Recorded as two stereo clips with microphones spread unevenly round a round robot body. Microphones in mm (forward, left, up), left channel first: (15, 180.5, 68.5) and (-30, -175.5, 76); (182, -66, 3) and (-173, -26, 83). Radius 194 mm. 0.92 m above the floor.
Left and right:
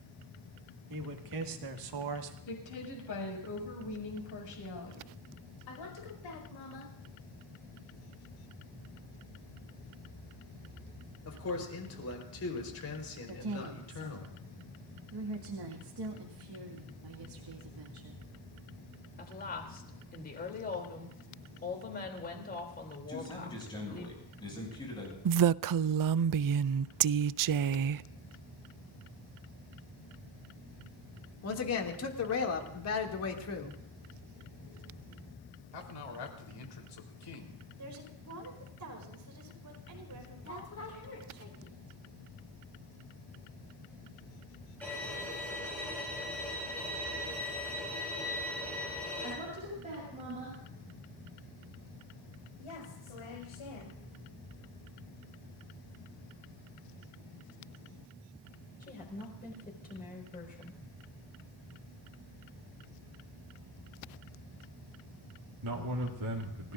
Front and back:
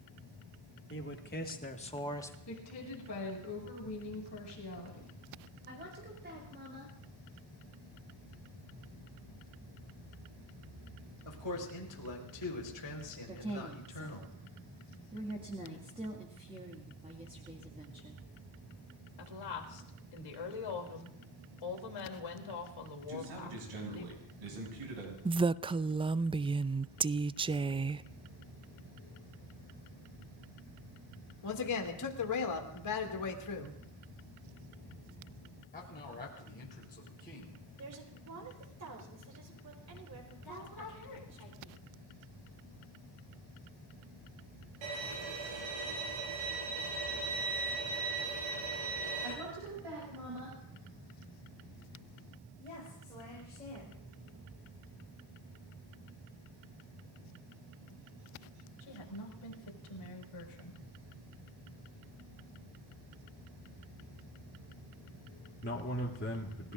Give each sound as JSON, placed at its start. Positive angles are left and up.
{"t": 0.9, "sound": "a man speaking", "azimuth_deg": -60, "distance_m": 2.0}
{"t": 2.5, "sound": "a woman speaking", "azimuth_deg": 45, "distance_m": 7.0}
{"t": 5.7, "sound": "a woman speaking", "azimuth_deg": 105, "distance_m": 5.5}
{"t": 11.2, "sound": "a man speaking", "azimuth_deg": 30, "distance_m": 4.5}
{"t": 13.3, "sound": "a woman speaking", "azimuth_deg": -105, "distance_m": 2.0}
{"t": 19.2, "sound": "a woman speaking", "azimuth_deg": 15, "distance_m": 3.5}
{"t": 23.1, "sound": "a man speaking", "azimuth_deg": 160, "distance_m": 8.0}
{"t": 25.2, "sound": "a woman speaking", "azimuth_deg": -100, "distance_m": 0.5}
{"t": 31.4, "sound": "a man speaking", "azimuth_deg": 35, "distance_m": 2.5}
{"t": 35.7, "sound": "a man speaking", "azimuth_deg": 60, "distance_m": 4.0}
{"t": 37.8, "sound": "a woman speaking", "azimuth_deg": -140, "distance_m": 5.0}
{"t": 40.5, "sound": "a woman speaking", "azimuth_deg": 30, "distance_m": 4.0}
{"t": 44.8, "sound": "a violin", "azimuth_deg": 170, "distance_m": 6.0}
{"t": 49.2, "sound": "a woman speaking", "azimuth_deg": -170, "distance_m": 8.0}
{"t": 52.6, "sound": "a woman speaking", "azimuth_deg": 65, "distance_m": 6.0}
{"t": 58.8, "sound": "a woman speaking", "azimuth_deg": 15, "distance_m": 5.5}
{"t": 65.6, "sound": "a man speaking", "azimuth_deg": -65, "distance_m": 1.9}